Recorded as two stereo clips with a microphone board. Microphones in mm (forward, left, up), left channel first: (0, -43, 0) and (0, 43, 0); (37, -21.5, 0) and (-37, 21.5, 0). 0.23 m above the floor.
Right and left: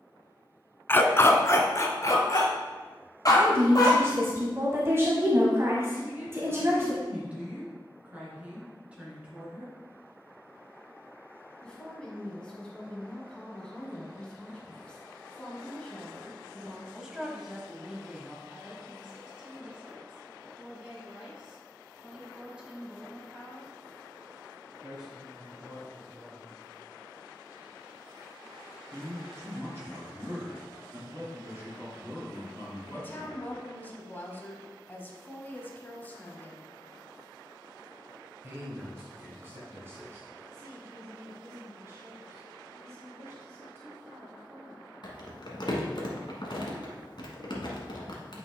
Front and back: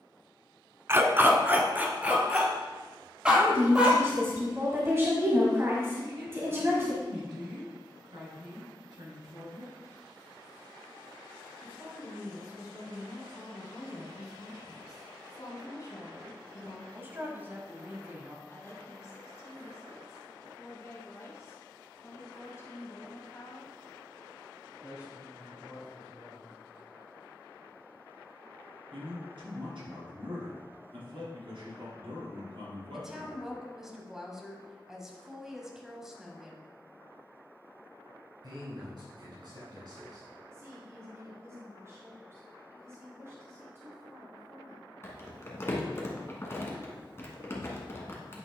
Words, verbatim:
How do you teach this people that there shall be no cries to interrupt it? Indeed, cried he, turning toward her. I thought that Jesus was running not far behind him his disciples. So I'm not sure that I struck us up the main day of my life. Four bag rice, twenty fourteen golden cows. You knew too much about the murder. That's not because you got murdered on the The town welcomed Mister Blauser as fully as Carol Snow did. He knows his acceptances. See, he is in using the shares. He's been pushed so too far.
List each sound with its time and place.
0.9 s a dog barking: 155° right, 0.5 m; by 4.0 s 135° right, 2 m
3.3 s a woman speaking: 115° left, 1.3 m
5.9 s a woman speaking: 165° left, 2 m
11.6 s a woman speaking: 15° right, 1.8 m
16.9 s a man speaking: 165° left, 1.0 m
18.5 s a woman speaking: 15° left, 2 m
24.8 s a man speaking: 80° left, 2 m
28.9 s a man speaking: 150° left, 3 m
32.9 s a woman speaking: 130° right, 1.1 m
38.4 s a man speaking: 145° left, 1.8 m
40.5 s a woman speaking: 120° left, 1.7 m
45.0 s crumpling: 85° right, 1.5 m